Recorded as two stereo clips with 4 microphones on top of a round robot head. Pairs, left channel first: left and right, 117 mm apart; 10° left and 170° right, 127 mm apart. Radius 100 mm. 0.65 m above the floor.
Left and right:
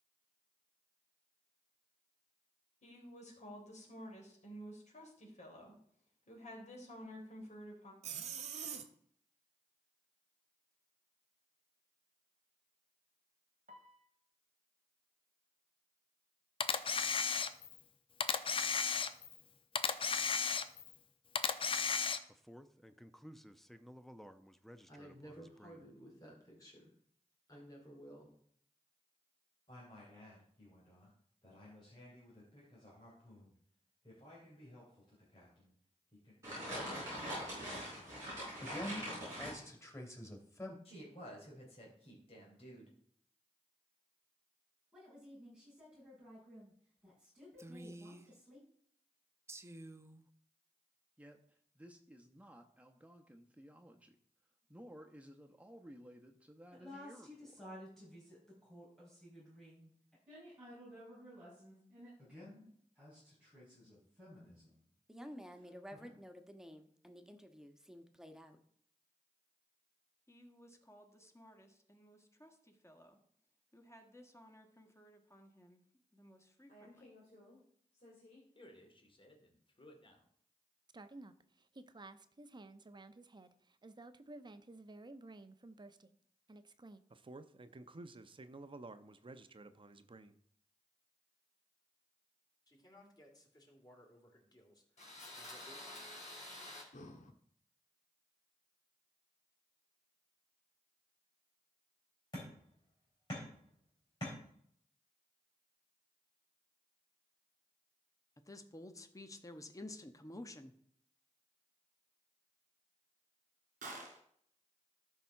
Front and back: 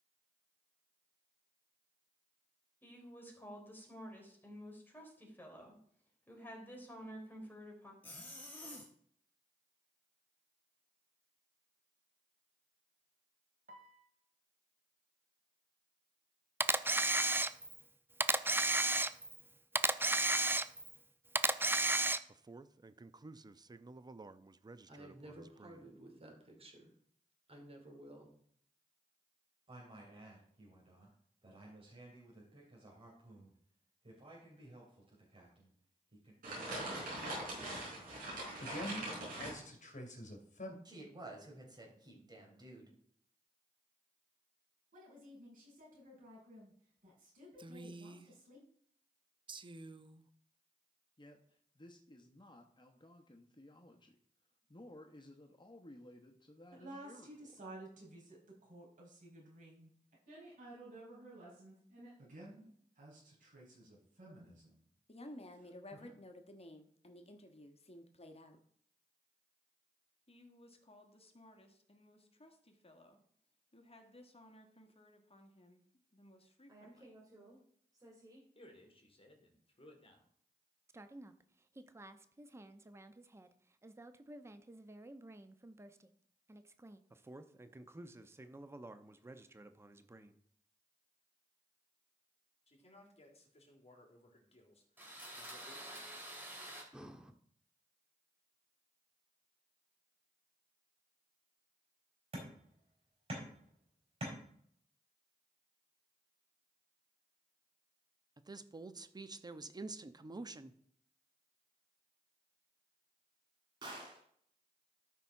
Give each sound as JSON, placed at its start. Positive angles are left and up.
{"t": 2.8, "sound": "a woman speaking", "azimuth_deg": 80, "distance_m": 3.5}
{"t": 8.0, "sound": "a zipper", "azimuth_deg": -70, "distance_m": 0.8}
{"t": 13.7, "sound": "a piano", "azimuth_deg": -135, "distance_m": 1.0}
{"t": 16.6, "sound": "a camera shutter", "azimuth_deg": 115, "distance_m": 0.6}
{"t": 22.3, "sound": "a man speaking", "azimuth_deg": 175, "distance_m": 0.6}
{"t": 24.9, "sound": "a woman speaking", "azimuth_deg": 150, "distance_m": 2.5}
{"t": 29.7, "sound": "a man speaking", "azimuth_deg": 145, "distance_m": 3.0}
{"t": 36.4, "sound": "crumpling", "azimuth_deg": -160, "distance_m": 5.5}
{"t": 38.6, "sound": "a man speaking", "azimuth_deg": 25, "distance_m": 2.5}
{"t": 40.9, "sound": "a woman speaking", "azimuth_deg": 130, "distance_m": 3.5}
{"t": 44.9, "sound": "a woman speaking", "azimuth_deg": -175, "distance_m": 5.5}
{"t": 47.6, "sound": "a woman speaking", "azimuth_deg": -145, "distance_m": 0.7}
{"t": 51.2, "sound": "a man speaking", "azimuth_deg": -15, "distance_m": 0.9}
{"t": 56.7, "sound": "a woman speaking", "azimuth_deg": 175, "distance_m": 4.0}
{"t": 60.3, "sound": "a woman speaking", "azimuth_deg": -170, "distance_m": 5.5}
{"t": 62.2, "sound": "a man speaking", "azimuth_deg": -175, "distance_m": 5.0}
{"t": 65.1, "sound": "a woman speaking", "azimuth_deg": -5, "distance_m": 1.2}
{"t": 70.3, "sound": "a woman speaking", "azimuth_deg": 30, "distance_m": 1.7}
{"t": 76.7, "sound": "a woman speaking", "azimuth_deg": 125, "distance_m": 2.5}
{"t": 78.5, "sound": "a man speaking", "azimuth_deg": 50, "distance_m": 2.0}
{"t": 80.9, "sound": "a woman speaking", "azimuth_deg": -115, "distance_m": 0.7}
{"t": 87.1, "sound": "a man speaking", "azimuth_deg": -105, "distance_m": 0.7}
{"t": 92.7, "sound": "a man speaking", "azimuth_deg": 40, "distance_m": 2.5}
{"t": 95.0, "sound": "sawing", "azimuth_deg": 115, "distance_m": 3.5}
{"t": 96.9, "sound": "breathing", "azimuth_deg": 105, "distance_m": 0.9}
{"t": 102.3, "sound": "hammering", "azimuth_deg": 150, "distance_m": 4.5}
{"t": 108.4, "sound": "a woman speaking", "azimuth_deg": 140, "distance_m": 0.8}
{"t": 113.8, "sound": "a gunshot", "azimuth_deg": -110, "distance_m": 2.0}